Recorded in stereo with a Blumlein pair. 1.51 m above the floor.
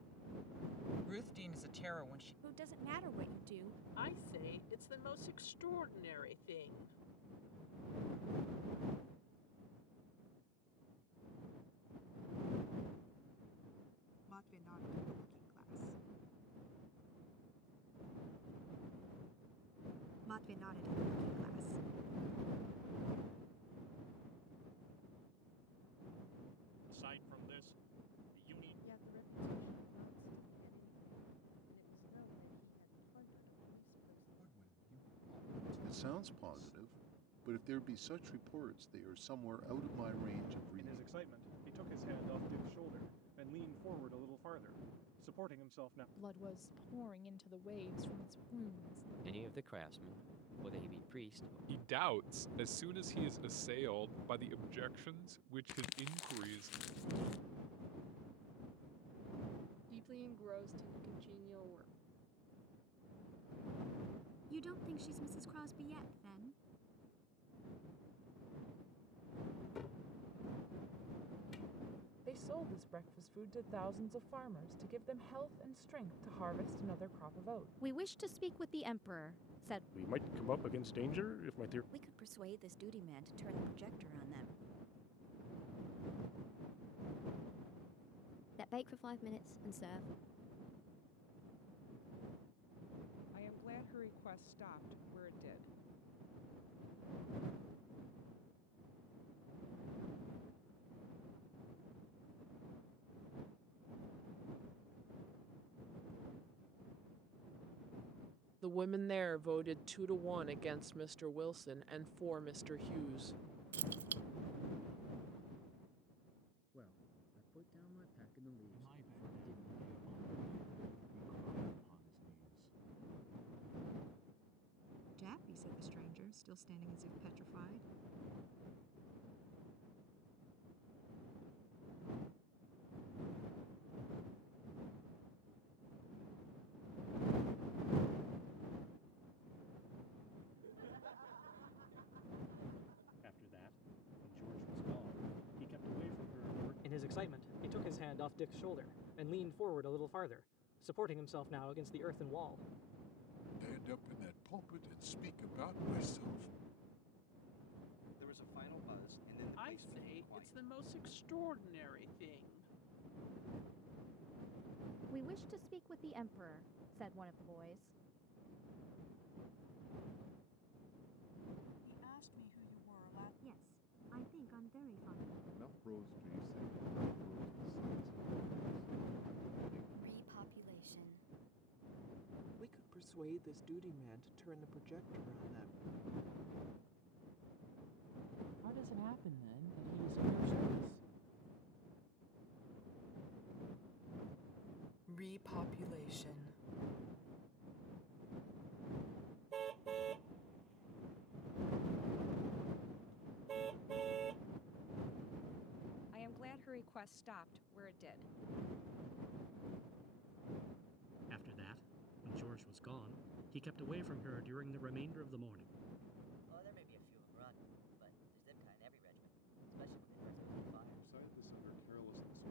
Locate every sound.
1.1 s a woman speaking: straight ahead; by 2.3 s 5° left
2.4 s a woman speaking: 55° right
4.0 s a woman speaking: 60° left
14.3 s a woman speaking: 15° left
20.3 s a woman speaking: 20° right
26.9 s a man speaking: 60° right
28.8 s a woman speaking: 65° left
34.4 s a man speaking: straight ahead
35.8 s a man speaking: 35° right
40.8 s a man speaking: 45° right
46.2 s a woman speaking: 20° left
49.2 s a man speaking: 10° right
51.7 s a man speaking: 45° right
55.7 s crumpling: 35° left
59.9 s a woman speaking: 30° right
64.5 s a woman speaking: 15° right
69.8 s a cupboard door: 20° left
72.3 s a woman speaking: 15° right
77.8 s a woman speaking: straight ahead
80.0 s a man speaking: 25° left
81.9 s a woman speaking: 35° right
88.6 s a woman speaking: 25° left
93.3 s a woman speaking: 60° left
108.6 s a woman speaking: 20° right
113.7 s keys jangling: 65° right
116.7 s a man speaking: 5° left
118.7 s a man speaking: 20° right
125.2 s a woman speaking: 30° right
140.4 s laughter: 70° right
143.2 s a man speaking: 20° left
146.8 s a man speaking: 35° left
153.6 s a man speaking: 45° left
158.2 s a man speaking: 70° left
159.6 s a woman speaking: 45° left
165.1 s a woman speaking: 15° right
171.8 s a woman speaking: 65° left
173.4 s a woman speaking: 25° right
175.5 s a man speaking: 20° left
179.9 s a woman speaking: 70° right
182.6 s a woman speaking: 10° right
188.6 s a woman speaking: 55° right
195.1 s a woman speaking: 5° left
199.5 s a car horn: 25° right
206.1 s a woman speaking: 20° left
211.3 s a man speaking: 10° right
216.5 s a man speaking: 60° right
221.0 s a man speaking: 65° left